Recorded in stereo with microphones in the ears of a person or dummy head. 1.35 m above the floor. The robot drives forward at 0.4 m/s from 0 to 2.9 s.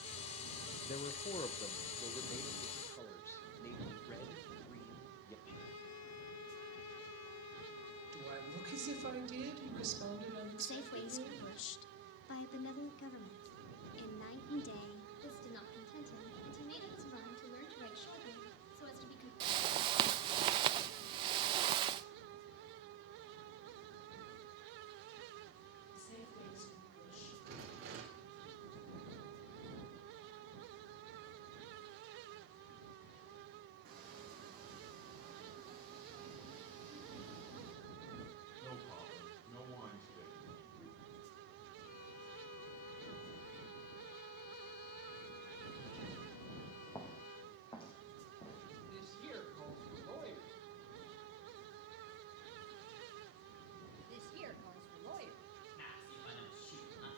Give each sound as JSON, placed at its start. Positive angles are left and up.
{"t": 0.8, "sound": "a man speaking", "side_deg": 40, "distance_m": 0.5}
{"t": 5.5, "sound": "a violin", "side_deg": 75, "distance_m": 0.8}
{"t": 8.1, "sound": "a woman speaking", "side_deg": -80, "distance_m": 3.0}
{"t": 10.6, "sound": "a woman speaking", "side_deg": 65, "distance_m": 1.0}
{"t": 15.2, "sound": "a woman speaking", "side_deg": 65, "distance_m": 1.9}
{"t": 19.4, "sound": "a whoosh", "side_deg": -30, "distance_m": 0.6}
{"t": 25.9, "sound": "a woman speaking", "side_deg": 85, "distance_m": 9.0}
{"t": 27.4, "sound": "a rattle", "side_deg": -60, "distance_m": 7.5}
{"t": 33.9, "sound": "footsteps", "side_deg": -55, "distance_m": 6.0}
{"t": 38.6, "sound": "a man speaking", "side_deg": 10, "distance_m": 3.5}
{"t": 41.8, "sound": "a violin", "side_deg": 50, "distance_m": 0.8}
{"t": 46.9, "sound": "footsteps", "side_deg": 25, "distance_m": 4.5}
{"t": 48.9, "sound": "a woman speaking", "side_deg": 0, "distance_m": 4.5}
{"t": 54.1, "sound": "a woman speaking", "side_deg": -60, "distance_m": 1.8}
{"t": 55.8, "sound": "a man speaking", "side_deg": 65, "distance_m": 4.5}